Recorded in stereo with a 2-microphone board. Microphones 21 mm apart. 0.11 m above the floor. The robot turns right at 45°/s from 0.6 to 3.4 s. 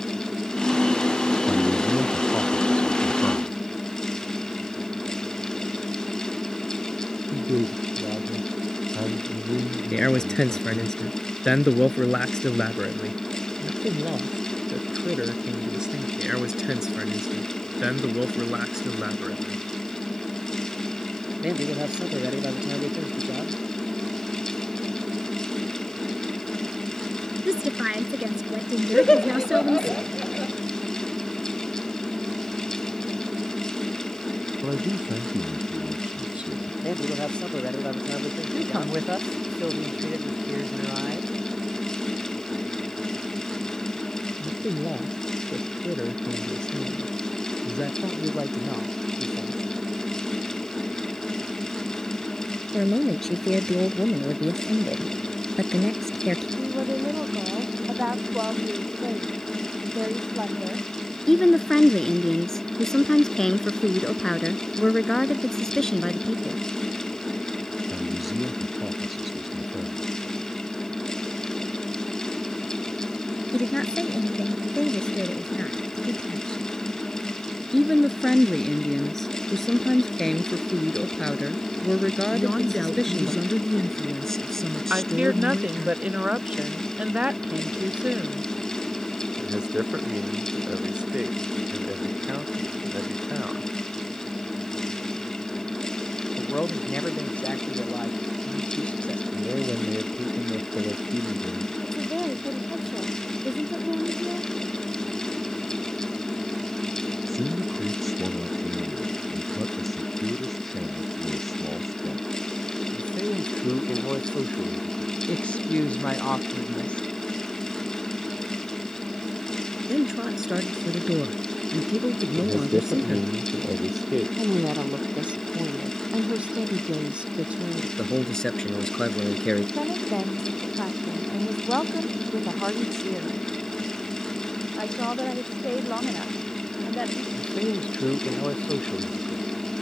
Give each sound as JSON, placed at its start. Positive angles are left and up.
{"t": 1.5, "sound": "a man speaking", "azimuth_deg": 25}
{"t": 7.3, "sound": "a man speaking", "side_deg": -75}
{"t": 9.9, "sound": "a man speaking", "side_deg": 30}
{"t": 13.6, "sound": "a man speaking", "side_deg": -35}
{"t": 16.2, "sound": "a man speaking", "side_deg": -25}
{"t": 21.4, "sound": "a man speaking", "side_deg": -50}
{"t": 27.4, "sound": "a woman speaking", "side_deg": -30}
{"t": 28.9, "sound": "laughter", "side_deg": 40}
{"t": 34.6, "sound": "a man speaking", "side_deg": -55}
{"t": 36.8, "sound": "a man speaking", "side_deg": 50}
{"t": 38.5, "sound": "a man speaking", "side_deg": -20}
{"t": 44.4, "sound": "a man speaking", "side_deg": 45}
{"t": 48.0, "sound": "a man speaking", "side_deg": 15}
{"t": 52.7, "sound": "a woman speaking", "side_deg": 20}
{"t": 56.6, "sound": "a woman speaking", "side_deg": -45}
{"t": 61.3, "sound": "a woman speaking", "side_deg": 25}
{"t": 67.9, "sound": "a man speaking", "side_deg": -10}
{"t": 73.5, "sound": "a woman speaking", "side_deg": 40}
{"t": 77.7, "sound": "a woman speaking", "side_deg": 15}
{"t": 82.3, "sound": "a woman speaking", "side_deg": 25}
{"t": 84.9, "sound": "a woman speaking", "side_deg": -65}
{"t": 89.4, "sound": "a man speaking", "side_deg": -45}
{"t": 96.4, "sound": "a man speaking", "side_deg": 85}
{"t": 99.3, "sound": "a man speaking", "side_deg": 30}
{"t": 101.8, "sound": "a woman speaking", "side_deg": 10}
{"t": 107.3, "sound": "a man speaking", "side_deg": 5}
{"t": 112.9, "sound": "a man speaking", "side_deg": 80}
{"t": 115.3, "sound": "a woman speaking", "side_deg": 70}
{"t": 119.9, "sound": "a woman speaking", "side_deg": -25}
{"t": 122.4, "sound": "a man speaking", "side_deg": -15}
{"t": 124.4, "sound": "a woman speaking", "side_deg": -60}
{"t": 128.0, "sound": "a man speaking", "side_deg": 30}
{"t": 129.8, "sound": "a woman speaking", "side_deg": 20}
{"t": 134.8, "sound": "a woman speaking", "side_deg": 30}
{"t": 137.3, "sound": "a man speaking", "side_deg": 85}